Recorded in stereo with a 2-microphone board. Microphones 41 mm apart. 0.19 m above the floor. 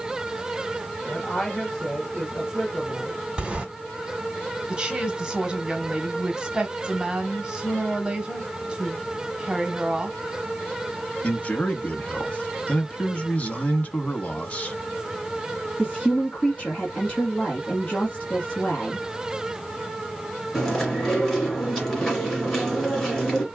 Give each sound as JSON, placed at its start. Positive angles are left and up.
{"t": 1.0, "sound": "a man speaking", "side_deg": 15, "distance_m": 2.5}
{"t": 3.4, "sound": "a sliding door", "side_deg": -20, "distance_m": 1.6}
{"t": 4.7, "sound": "a woman speaking", "side_deg": -20, "distance_m": 1.3}
{"t": 11.2, "sound": "a man speaking", "side_deg": 35, "distance_m": 1.1}
{"t": 15.8, "sound": "a woman speaking", "side_deg": 30, "distance_m": 1.6}
{"t": 20.5, "sound": "chewing", "side_deg": 10, "distance_m": 2.5}